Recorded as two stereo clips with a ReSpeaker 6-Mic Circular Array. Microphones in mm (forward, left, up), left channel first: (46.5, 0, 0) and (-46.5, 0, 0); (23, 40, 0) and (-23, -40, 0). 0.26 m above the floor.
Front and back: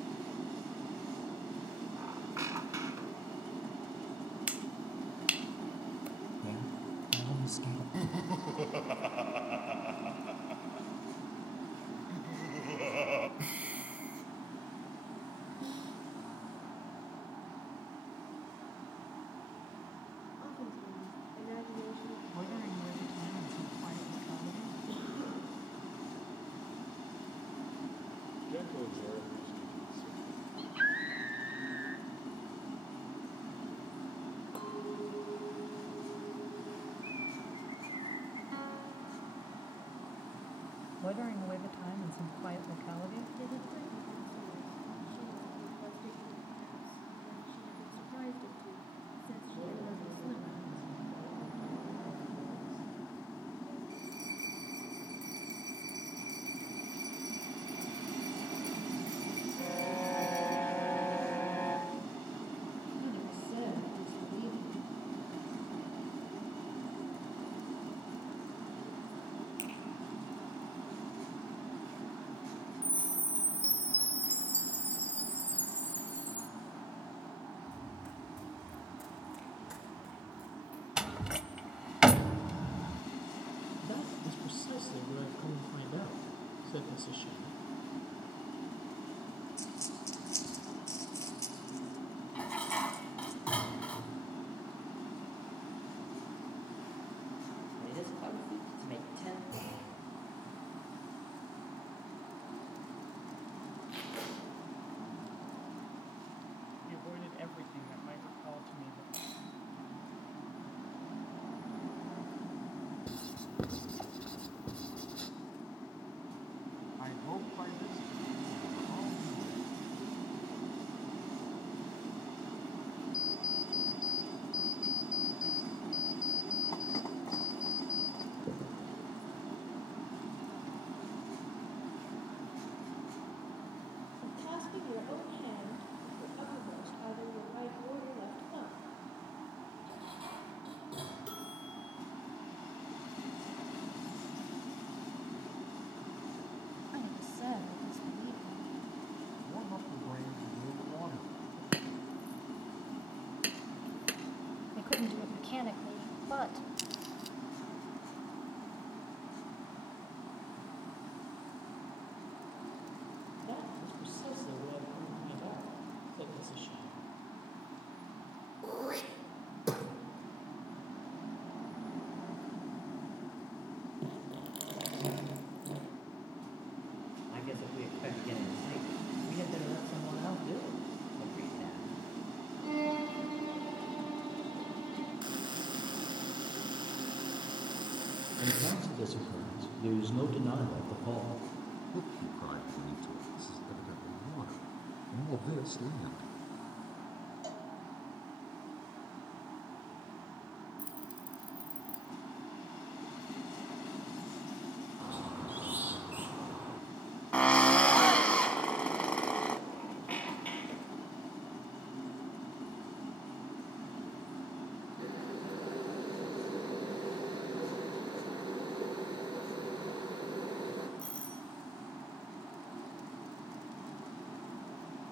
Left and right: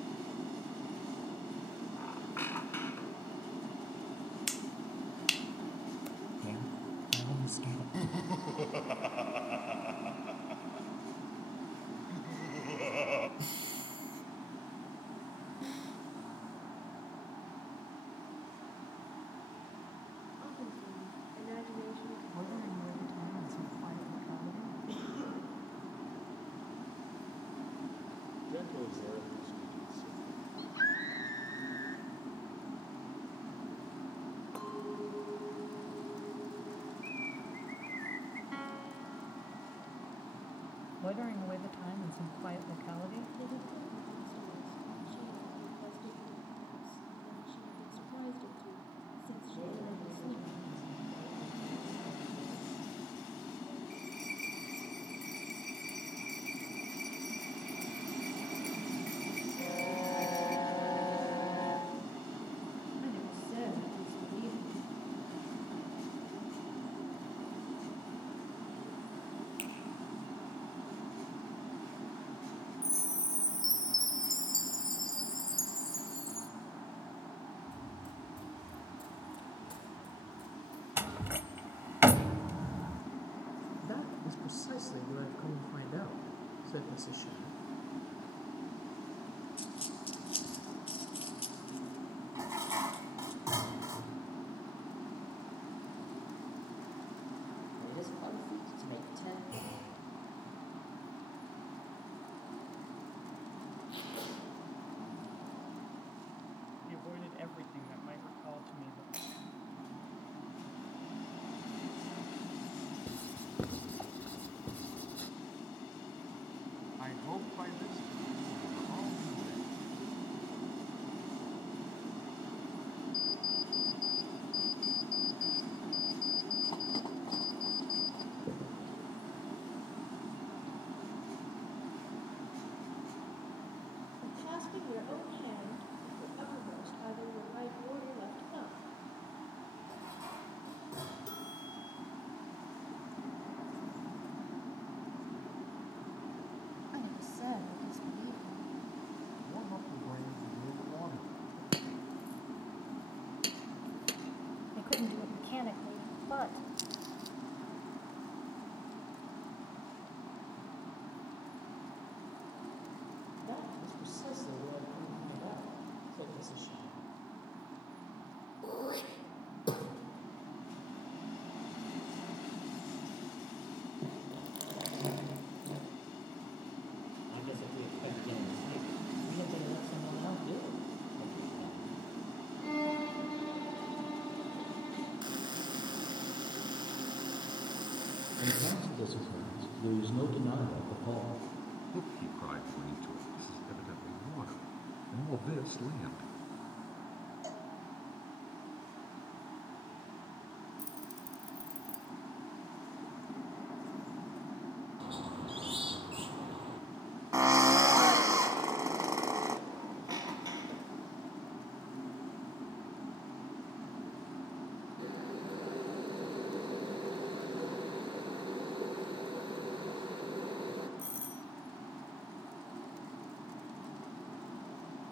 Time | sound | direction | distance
2.0 | a squeak | 125° left | 0.5 m
4.5 | a finger snap | 145° left | 0.7 m
6.4 | a man speaking | 15° left | 1.6 m
7.9 | laughter | 125° left | 0.9 m
13.4 | breathing | 110° right | 0.7 m
15.6 | a snare drum | 150° left | 0.9 m
20.4 | a woman speaking | 55° right | 3.5 m
22.3 | a woman speaking | 85° right | 2 m
24.9 | a cough | 160° left | 8.5 m
28.5 | a man speaking | 70° right | 5 m
30.6 | a scream | 110° left | 2.5 m
34.5 | a clink | 25° right | 3.5 m
37.0 | a bird | 5° right | 1.7 m
38.5 | a piano | 160° left | 1.9 m
41.0 | a woman speaking | 20° left | 1.3 m
43.4 | a woman speaking | 70° left | 4.5 m
49.5 | a woman speaking | 145° left | 7.5 m
53.9 | a bell | 145° left | 2.5 m
59.6 | a violin | 55° left | 0.8 m
63.0 | a woman speaking | 170° left | 6.5 m
69.6 | a finger snap | 140° right | 6 m
72.8 | a chime | 75° right | 1.7 m
77.7 | running footsteps | 80° left | 9.5 m
81.0 | a door slam | 110° right | 0.9 m
83.8 | a woman speaking | 5° left | 2.5 m
89.6 | a dropped coin | 55° left | 2.5 m
92.3 | dishes clattering | 75° right | 1.3 m
97.8 | a man speaking | 110° left | 6.5 m
99.5 | a clunk | 125° left | 7.5 m
103.9 | tape being pulled | 95° left | 9 m
106.9 | a man speaking | 65° right | 1.2 m
109.1 | breaking glass | 160° left | 9 m
113.1 | writing | 45° left | 1.2 m
117.0 | a man speaking | 35° right | 1.8 m
123.1 | an alarm clock | 45° left | 0.9 m
128.3 | a crack | 135° right | 3.5 m
134.2 | a woman speaking | 150° right | 6 m
139.9 | dishes clattering | straight behind | 6 m
141.3 | a bell | 100° left | 3 m
146.9 | a woman speaking | 145° right | 1.7 m
149.4 | a man speaking | 75° left | 1.3 m
151.7 | chopping | 110° right | 1.2 m
154.8 | a woman speaking | 75° left | 1.6 m
156.8 | a crack | 95° right | 0.9 m
163.4 | a woman speaking | 165° right | 7 m
168.6 | throat clearing | 95° left | 3.5 m
174.0 | dripping | 165° right | 4.5 m
177.3 | a man speaking | 70° left | 5.5 m
182.6 | a violin | 140° left | 5.5 m
185.2 | a buzzer | 155° right | 1.5 m
188.4 | a man speaking | 95° left | 7 m
191.9 | a man speaking | 15° right | 2.5 m
197.4 | a cowbell | 160° right | 1.8 m
200.8 | keys jangling | 110° right | 1.2 m
205.0 | a squeak | 110° right | 1.5 m
207.3 | a drill | 75° right | 1.8 m
209.7 | a squeak | 75° right | 3 m
215.0 | boiling | 145° right | 4 m
221.0 | a doorbell | 55° left | 2 m